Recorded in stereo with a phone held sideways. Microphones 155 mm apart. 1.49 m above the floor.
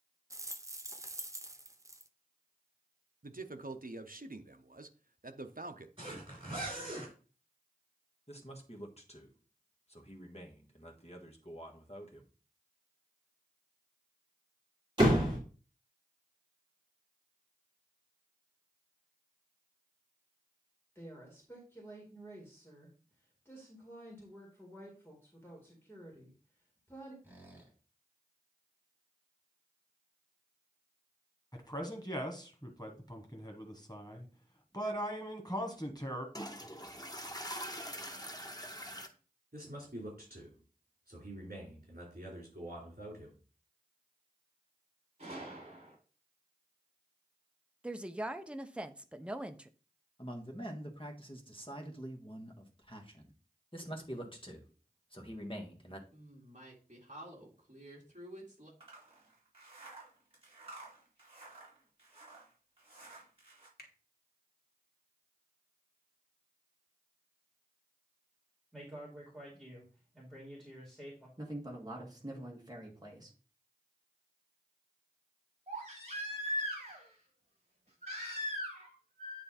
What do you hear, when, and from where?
0.3 s a rattle: 20° right (ahead or behind), 0.5 m
3.2 s a man speaking: 65° right (ahead or behind), 0.7 m
6.0 s a zipper: 35° right (ahead or behind), 4.5 m
8.3 s a man speaking: 40° left (ahead or behind), 1.3 m
15.0 s a door slam: 30° right (ahead or behind), 3 m
20.9 s a woman speaking: 15° left (ahead or behind), 2 m
27.2 s a squeak: 15° right (ahead or behind), 3 m
31.5 s a man speaking: 25° left (ahead or behind), 1.0 m
36.4 s a toilet flushing: 25° left (ahead or behind), 0.7 m
39.5 s a man speaking: 70° right (ahead or behind), 3.5 m
45.2 s a gunshot: 45° right (ahead or behind), 5 m
47.8 s a woman speaking: 5° right (ahead or behind), 0.5 m
50.2 s a man speaking: 35° left (ahead or behind), 1.3 m
53.7 s a man speaking: 35° left (ahead or behind), 1.4 m
56.1 s a woman speaking: 50° right (ahead or behind), 2.5 m
58.8 s a zipper: 40° right (ahead or behind), 4 m
63.8 s a finger snap: 80° left, 1.2 m
68.7 s a man speaking: 5° right (ahead or behind), 2.5 m
71.4 s a man speaking: 25° right (ahead or behind), 1.9 m
75.7 s a baby crying: 45° right (ahead or behind), 6 m